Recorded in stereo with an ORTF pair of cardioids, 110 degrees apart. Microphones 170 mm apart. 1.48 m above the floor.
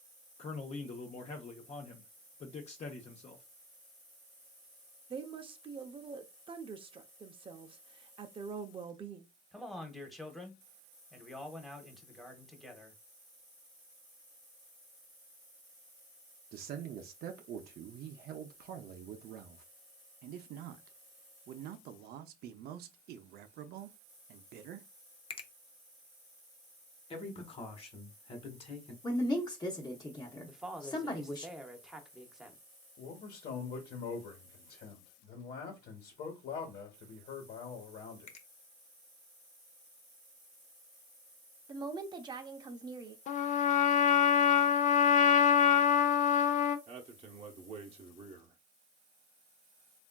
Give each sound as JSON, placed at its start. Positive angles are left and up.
{"t": 0.4, "sound": "a man speaking", "azimuth_deg": 40, "distance_m": 0.6}
{"t": 5.1, "sound": "a woman speaking", "azimuth_deg": -30, "distance_m": 0.6}
{"t": 9.5, "sound": "a man speaking", "azimuth_deg": 0, "distance_m": 1.0}
{"t": 16.5, "sound": "a man speaking", "azimuth_deg": -65, "distance_m": 0.5}
{"t": 20.2, "sound": "a man speaking", "azimuth_deg": -70, "distance_m": 0.6}
{"t": 25.3, "sound": "a finger snap", "azimuth_deg": 30, "distance_m": 0.5}
{"t": 27.1, "sound": "a man speaking", "azimuth_deg": 35, "distance_m": 1.3}
{"t": 29.0, "sound": "a woman speaking", "azimuth_deg": 25, "distance_m": 0.8}
{"t": 30.5, "sound": "a woman speaking", "azimuth_deg": -5, "distance_m": 0.8}
{"t": 33.0, "sound": "a man speaking", "azimuth_deg": 70, "distance_m": 1.1}
{"t": 38.3, "sound": "a finger snap", "azimuth_deg": 40, "distance_m": 0.8}
{"t": 41.7, "sound": "a woman speaking", "azimuth_deg": -25, "distance_m": 0.6}
{"t": 43.3, "sound": "a trumpet", "azimuth_deg": 50, "distance_m": 0.5}
{"t": 46.9, "sound": "a man speaking", "azimuth_deg": -35, "distance_m": 0.8}